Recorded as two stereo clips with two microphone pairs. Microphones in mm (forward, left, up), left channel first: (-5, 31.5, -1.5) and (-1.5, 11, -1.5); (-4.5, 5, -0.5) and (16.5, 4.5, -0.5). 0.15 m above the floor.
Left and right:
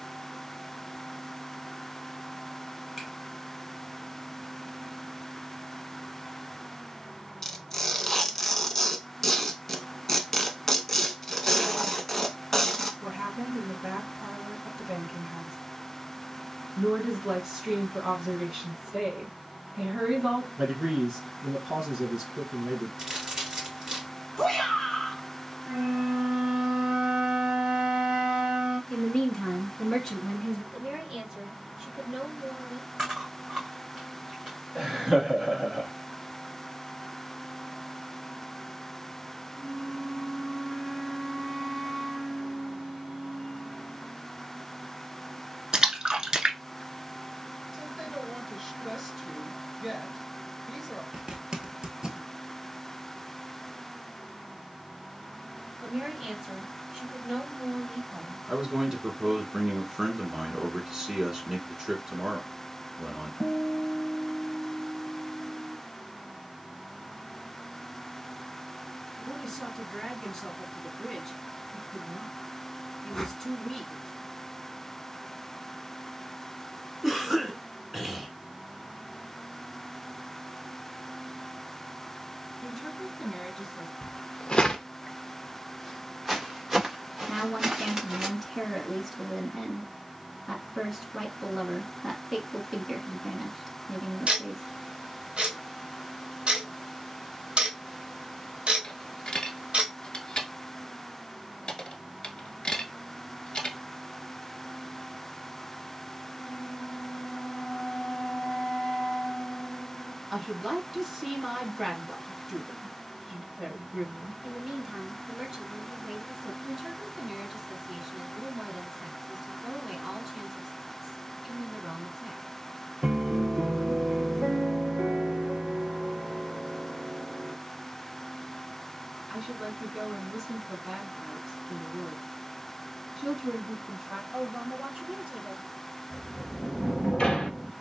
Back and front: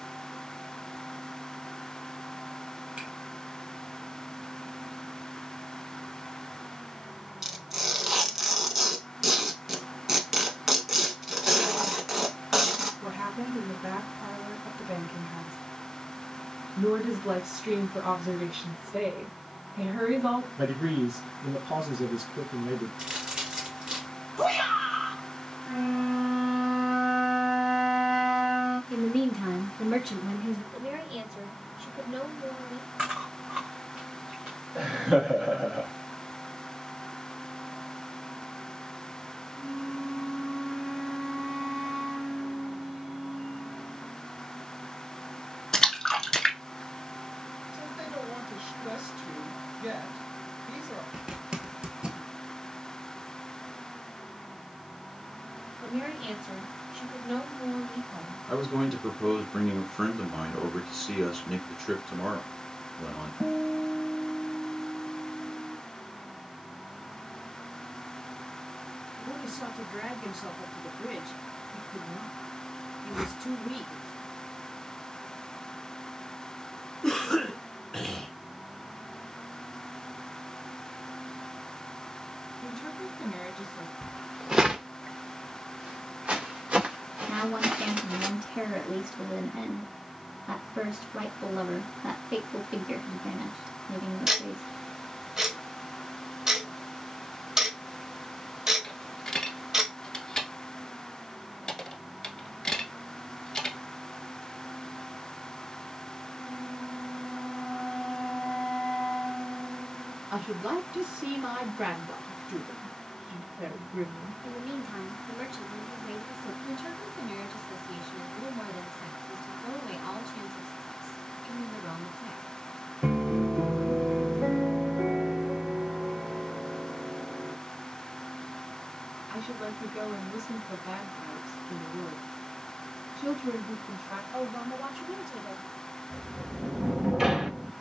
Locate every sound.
3.0 s a finger snap: 15° left, 2.0 m
7.4 s tearing paper: 55° left, 0.7 m
13.0 s a woman speaking: 40° right, 3 m
16.8 s a woman speaking: 35° right, 1.1 m
20.6 s a man speaking: 60° right, 1.9 m
23.0 s a crack: 25° right, 2.5 m
24.4 s a shout: 120° left, 1.8 m
25.7 s a flute: 75° right, 0.8 m
28.9 s a woman speaking: 75° left, 1.0 m
30.7 s a woman speaking: 30° right, 2.5 m
33.0 s chewing: 35° right, 2.5 m
34.8 s laughter: 15° right, 1.4 m
39.6 s a flute: 10° left, 1.3 m
45.7 s a splash: 115° right, 0.5 m
47.7 s a woman speaking: 5° left, 1.7 m
51.1 s a zipper: 30° right, 0.9 m
55.8 s a woman speaking: 30° right, 3 m
58.5 s a man speaking: 60° right, 1.1 m
63.4 s a guitar: 95° left, 1.2 m
69.2 s a woman speaking: 55° left, 1.3 m
73.1 s a whoosh: 60° left, 0.8 m
77.0 s a cough: 140° right, 1.1 m
82.6 s a woman speaking: 145° left, 1.3 m
84.0 s footsteps: 80° left, 0.9 m; by 88.3 s 15° right, 2.5 m
87.3 s a woman speaking: 5° left, 1.2 m
94.3 s ticking: 55° right, 1.2 m
98.8 s a dropped coin: 130° left, 1.0 m
106.4 s a flute: 100° left, 0.9 m
110.3 s a woman speaking: straight ahead, 2 m
114.4 s a woman speaking: 65° right, 1.2 m
116.6 s a woman speaking: 140° right, 1.3 m
123.0 s a piano: 40° right, 0.6 m
129.3 s a woman speaking: straight ahead, 1.5 m
134.3 s a woman speaking: 45° right, 2.5 m
136.1 s a sliding door: 65° left, 0.8 m